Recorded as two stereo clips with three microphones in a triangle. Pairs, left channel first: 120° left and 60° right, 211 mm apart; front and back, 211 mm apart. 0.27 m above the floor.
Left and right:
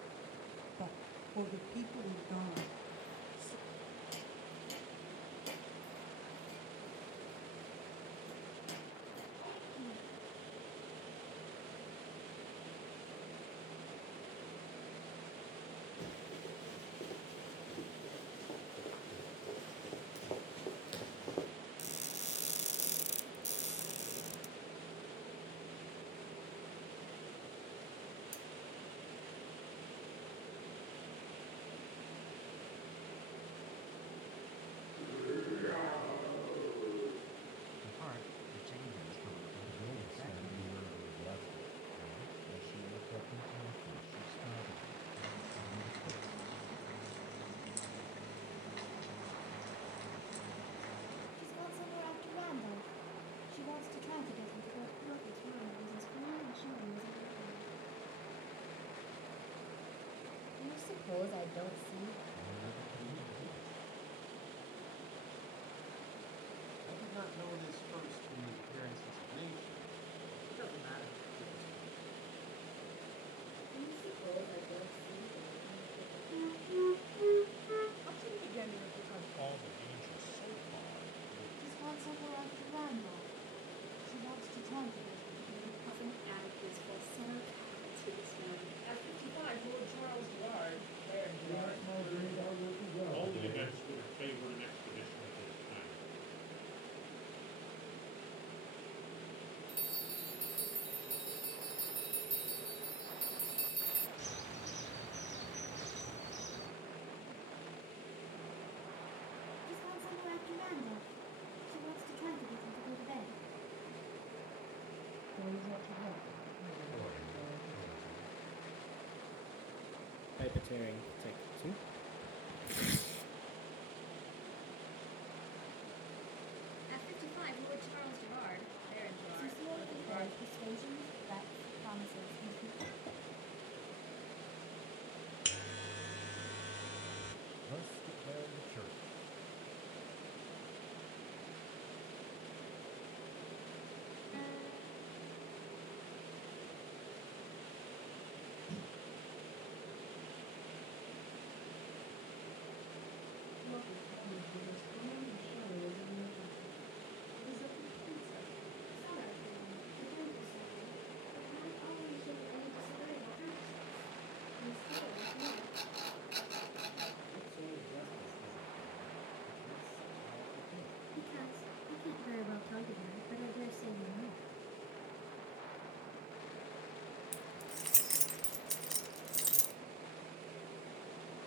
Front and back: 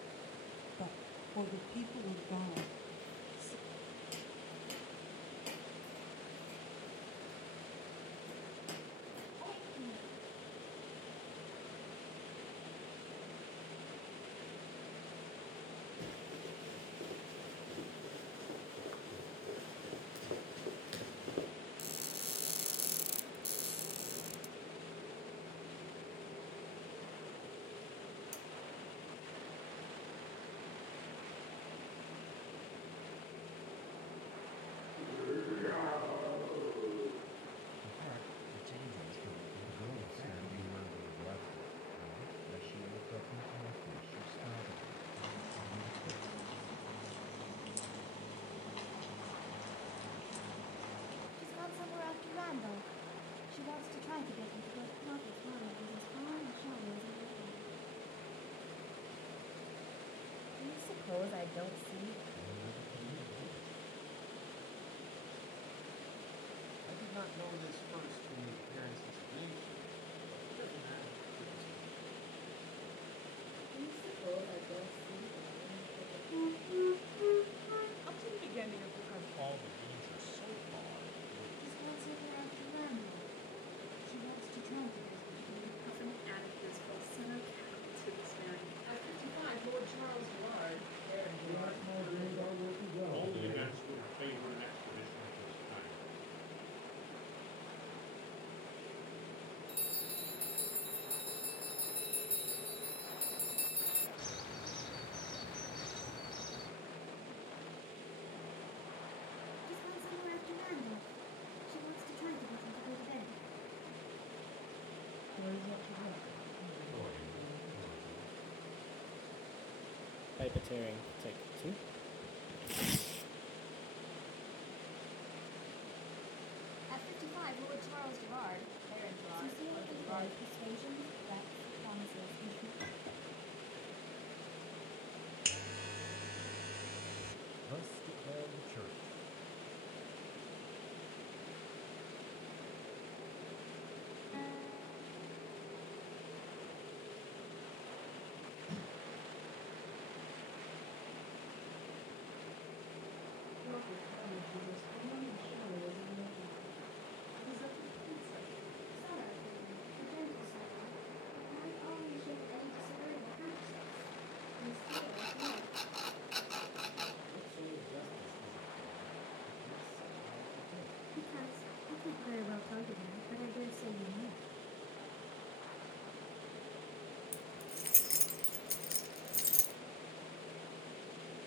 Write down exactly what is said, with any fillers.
But for the people of God, she wants to try to get him to go to Margaret's mind with his far and shiny as everything. Do you suppose I don't see? I did not know this first from the appearances of nature. It doesn't matter. Do you suppose I don't see? Up to the beginning of the country. All the angels so far. Just wants over after Randall. She wants to try to get him. Cousin Atticus will send her to this man. At fifty-five, Lord Charles Ward. There you are. Only events would favor an expedition at this time. Just wants over after Randall. She wants to try to get him to go to bed. Hypertearing, take two. At fifty-five, Lord Charles Gerard, Baron Gerard, Cecil Gerard, persuasions, threats, promises, and thus declared the church. Very well targeted, but I dare say you know.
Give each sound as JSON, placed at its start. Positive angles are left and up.
{"t": 0.8, "sound": "a woman speaking", "azimuth_deg": -25, "distance_m": 1.3}
{"t": 2.6, "sound": "chopping", "azimuth_deg": 125, "distance_m": 6.0}
{"t": 9.4, "sound": "a child speaking", "azimuth_deg": 95, "distance_m": 4.5}
{"t": 16.0, "sound": "running footsteps", "azimuth_deg": 150, "distance_m": 6.5}
{"t": 21.8, "sound": "crushing", "azimuth_deg": 60, "distance_m": 0.8}
{"t": 28.3, "sound": "cutlery clinking", "azimuth_deg": 130, "distance_m": 1.5}
{"t": 35.0, "sound": "a scream", "azimuth_deg": 125, "distance_m": 7.5}
{"t": 37.8, "sound": "a man speaking", "azimuth_deg": -145, "distance_m": 1.6}
{"t": 39.7, "sound": "a man speaking", "azimuth_deg": 80, "distance_m": 1.0}
{"t": 45.2, "sound": "frying", "azimuth_deg": -55, "distance_m": 2.5}
{"t": 51.4, "sound": "a woman speaking", "azimuth_deg": 85, "distance_m": 1.2}
{"t": 55.0, "sound": "a woman speaking", "azimuth_deg": 100, "distance_m": 2.5}
{"t": 60.6, "sound": "a woman speaking", "azimuth_deg": 70, "distance_m": 1.3}
{"t": 62.3, "sound": "a man speaking", "azimuth_deg": 115, "distance_m": 9.5}
{"t": 66.8, "sound": "a man speaking", "azimuth_deg": -120, "distance_m": 2.0}
{"t": 70.5, "sound": "a man speaking", "azimuth_deg": 45, "distance_m": 3.0}
{"t": 73.7, "sound": "a woman speaking", "azimuth_deg": 110, "distance_m": 7.0}
{"t": 76.3, "sound": "a flute", "azimuth_deg": -70, "distance_m": 3.0}
{"t": 78.1, "sound": "a woman speaking", "azimuth_deg": -100, "distance_m": 1.3}
{"t": 79.4, "sound": "a man speaking", "azimuth_deg": 135, "distance_m": 1.1}
{"t": 81.6, "sound": "a woman speaking", "azimuth_deg": 10, "distance_m": 2.5}
{"t": 85.8, "sound": "a woman speaking", "azimuth_deg": 5, "distance_m": 3.5}
{"t": 88.8, "sound": "a woman speaking", "azimuth_deg": 165, "distance_m": 7.0}
{"t": 91.4, "sound": "a man speaking", "azimuth_deg": 155, "distance_m": 5.0}
{"t": 93.1, "sound": "a man speaking", "azimuth_deg": 170, "distance_m": 5.5}
{"t": 99.7, "sound": "a bell", "azimuth_deg": -65, "distance_m": 0.5}
{"t": 104.2, "sound": "a bird", "azimuth_deg": 70, "distance_m": 4.0}
{"t": 109.7, "sound": "a woman speaking", "azimuth_deg": -15, "distance_m": 2.5}
{"t": 115.4, "sound": "a woman speaking", "azimuth_deg": -15, "distance_m": 3.5}
{"t": 116.9, "sound": "a man speaking", "azimuth_deg": 145, "distance_m": 5.0}
{"t": 120.4, "sound": "tearing paper", "azimuth_deg": 90, "distance_m": 0.7}
{"t": 126.9, "sound": "a woman speaking", "azimuth_deg": 110, "distance_m": 2.0}
{"t": 129.3, "sound": "a woman speaking", "azimuth_deg": -130, "distance_m": 1.9}
{"t": 132.8, "sound": "a clink", "azimuth_deg": 175, "distance_m": 5.5}
{"t": 135.4, "sound": "a buzzer", "azimuth_deg": 140, "distance_m": 0.6}
{"t": 137.7, "sound": "a man speaking", "azimuth_deg": -125, "distance_m": 1.0}
{"t": 144.3, "sound": "a guitar", "azimuth_deg": 80, "distance_m": 4.5}
{"t": 148.7, "sound": "a snare drum", "azimuth_deg": 160, "distance_m": 7.5}
{"t": 153.6, "sound": "a woman speaking", "azimuth_deg": 120, "distance_m": 7.0}
{"t": 157.4, "sound": "a woman speaking", "azimuth_deg": -170, "distance_m": 5.0}
{"t": 158.9, "sound": "a woman speaking", "azimuth_deg": 145, "distance_m": 6.0}
{"t": 164.9, "sound": "an alarm clock", "azimuth_deg": -90, "distance_m": 1.8}
{"t": 167.3, "sound": "a man speaking", "azimuth_deg": 160, "distance_m": 4.5}
{"t": 171.1, "sound": "a woman speaking", "azimuth_deg": 100, "distance_m": 3.0}
{"t": 177.3, "sound": "keys jangling", "azimuth_deg": 30, "distance_m": 1.5}